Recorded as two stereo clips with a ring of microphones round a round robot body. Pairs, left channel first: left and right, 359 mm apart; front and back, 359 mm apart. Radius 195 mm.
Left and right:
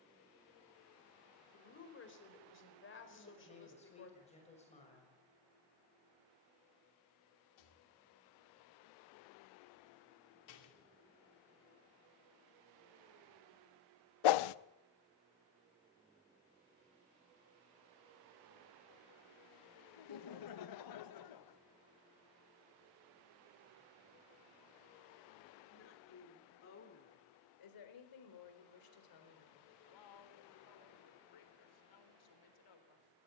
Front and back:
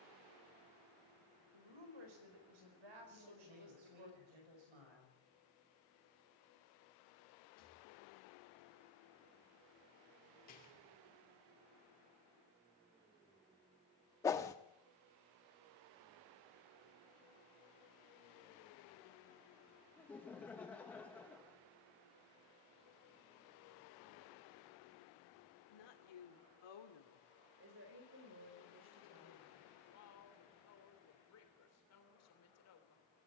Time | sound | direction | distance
1.5 | a woman speaking | 145° left | 4.5 m
3.1 | a man speaking | 160° left | 6.5 m
7.6 | a rattle | 70° left | 2.5 m
14.2 | a whoosh | 80° left | 0.6 m
20.0 | laughter | 85° left | 1.4 m
25.7 | a woman speaking | 30° left | 2.5 m
27.6 | a woman speaking | 120° left | 4 m
29.8 | a woman speaking | 55° left | 3 m